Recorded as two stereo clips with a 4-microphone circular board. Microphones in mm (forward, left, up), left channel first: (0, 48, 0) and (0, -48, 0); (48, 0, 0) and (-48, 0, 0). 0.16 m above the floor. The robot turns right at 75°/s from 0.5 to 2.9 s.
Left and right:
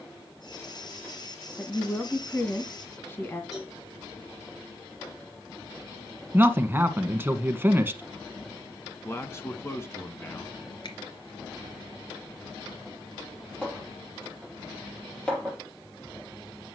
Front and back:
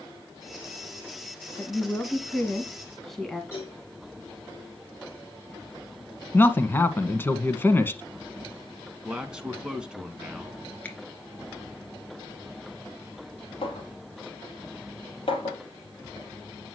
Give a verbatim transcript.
"But you will be prudent?" she asked. Nothing happened until he had finished. Blacks were close to him now.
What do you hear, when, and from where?
1.6 s a woman speaking: 15° right, 1.5 m; by 3.4 s 85° left, 1.5 m
3.5 s a cowbell: 60° left, 5 m
6.3 s a man speaking: 45° right, 1.1 m
9.0 s a man speaking: 110° left, 1.4 m
10.8 s a finger snap: 70° left, 2.5 m
13.6 s a clink: 10° left, 2.5 m